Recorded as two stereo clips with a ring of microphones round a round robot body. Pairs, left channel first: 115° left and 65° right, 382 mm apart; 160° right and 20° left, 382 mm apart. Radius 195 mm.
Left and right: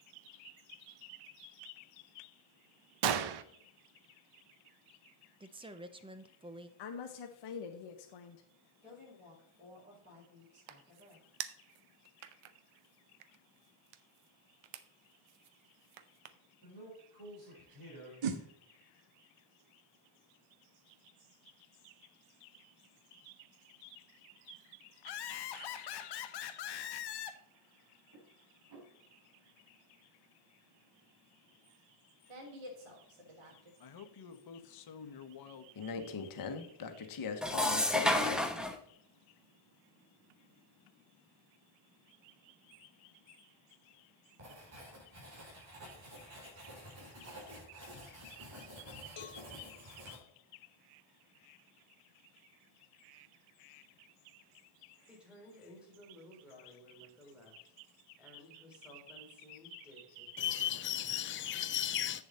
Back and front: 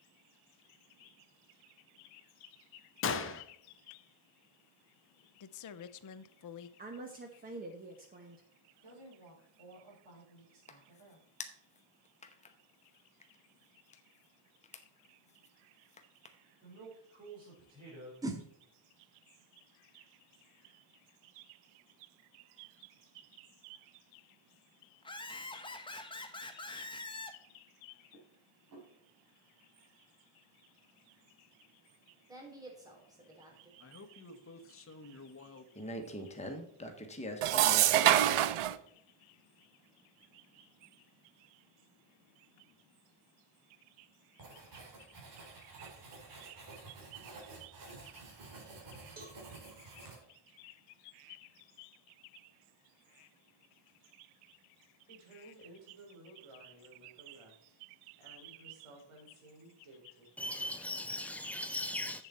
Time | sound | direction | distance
3.0 | a gunshot | 100° right | 0.7 m
5.4 | a woman speaking | 140° right | 0.6 m
6.8 | a woman speaking | 90° left | 1.0 m
8.8 | a woman speaking | 5° left | 5.5 m
10.7 | a crack | 85° right | 0.8 m
16.6 | a man speaking | 35° right | 4 m
18.2 | a whoosh | 60° right | 1.0 m
25.0 | laughter | 125° left | 1.3 m
28.1 | dishes clattering | 20° right | 4.5 m
32.3 | a woman speaking | 60° right | 3 m
33.8 | a man speaking | 145° left | 1.1 m
35.8 | a man speaking | 130° left | 1.4 m
37.4 | dishes clattering | 20° left | 0.7 m
44.4 | writing | 15° right | 4 m
49.2 | a cowbell | 90° left | 1.7 m
55.1 | a woman speaking | 20° left | 4 m
60.4 | a bird | 120° left | 0.6 m